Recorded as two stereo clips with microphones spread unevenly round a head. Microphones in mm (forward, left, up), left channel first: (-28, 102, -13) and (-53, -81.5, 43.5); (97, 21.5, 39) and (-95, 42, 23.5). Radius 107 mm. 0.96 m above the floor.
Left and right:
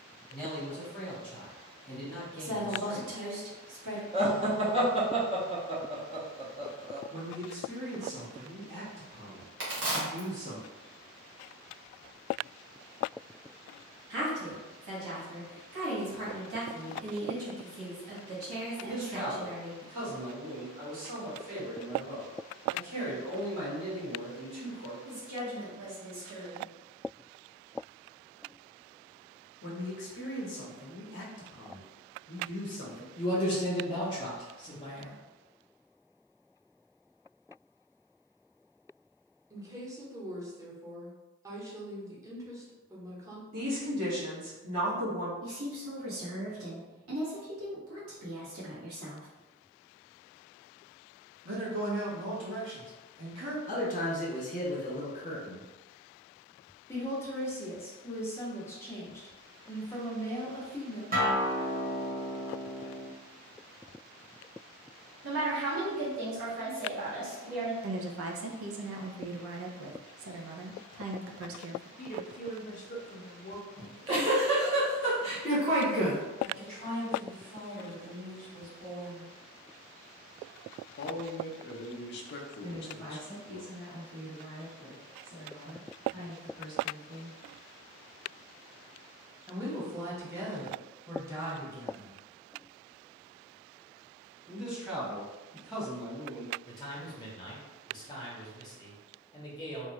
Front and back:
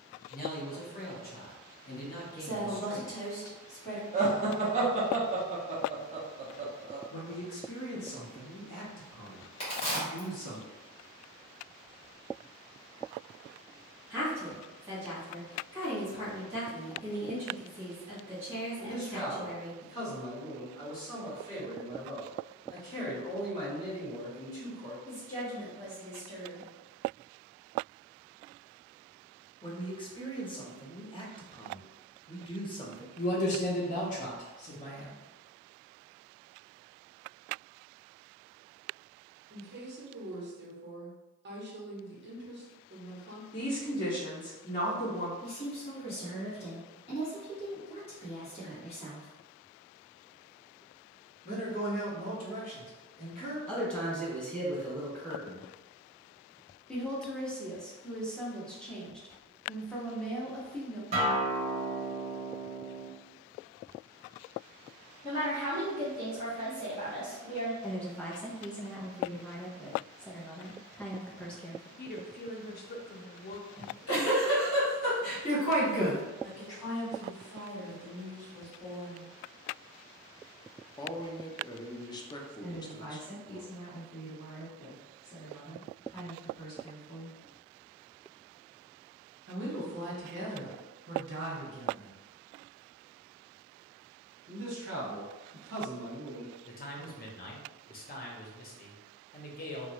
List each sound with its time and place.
0.3 s a man speaking: 20° left, 1.1 m
2.4 s a woman speaking: 85° right, 1.3 m
4.1 s laughter: 165° right, 0.8 m
7.1 s a man speaking: 35° right, 1.6 m
9.6 s a crack: 65° right, 1.1 m
14.1 s a woman speaking: 110° right, 1.5 m
18.8 s a man speaking: 80° right, 1.7 m
25.1 s a woman speaking: 85° right, 1.5 m
29.6 s a man speaking: 60° left, 0.9 m
33.2 s a man speaking: 40° left, 0.6 m
39.5 s a woman speaking: straight behind, 1.0 m
43.5 s a woman speaking: 80° right, 1.4 m
45.4 s a woman speaking: 70° right, 1.3 m
51.5 s a man speaking: 60° right, 1.3 m
53.7 s a man speaking: 80° left, 1.2 m
56.9 s a woman speaking: 85° left, 0.8 m
61.1 s a guitar: 145° right, 1.2 m
65.2 s a woman speaking: 85° right, 1.5 m
67.8 s a woman speaking: 95° right, 0.5 m
72.0 s a woman speaking: 40° left, 0.6 m
73.8 s a giggle: 40° right, 1.4 m
76.4 s a woman speaking: 80° right, 1.9 m
81.0 s a man speaking: 65° left, 0.5 m
82.6 s a woman speaking: 80° right, 1.6 m
89.5 s a woman speaking: straight behind, 1.2 m
94.5 s a man speaking: 170° left, 1.2 m
96.7 s a man speaking: 30° left, 0.8 m